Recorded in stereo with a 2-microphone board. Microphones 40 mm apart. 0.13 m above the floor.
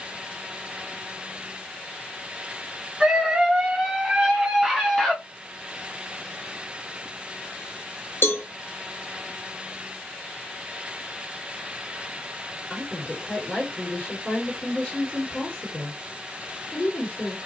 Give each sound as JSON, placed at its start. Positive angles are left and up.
{"t": 3.0, "sound": "a scream", "side_deg": -15, "distance_m": 1.3}
{"t": 8.2, "sound": "a cowbell", "side_deg": 65, "distance_m": 0.8}
{"t": 12.7, "sound": "a woman speaking", "side_deg": 30, "distance_m": 1.9}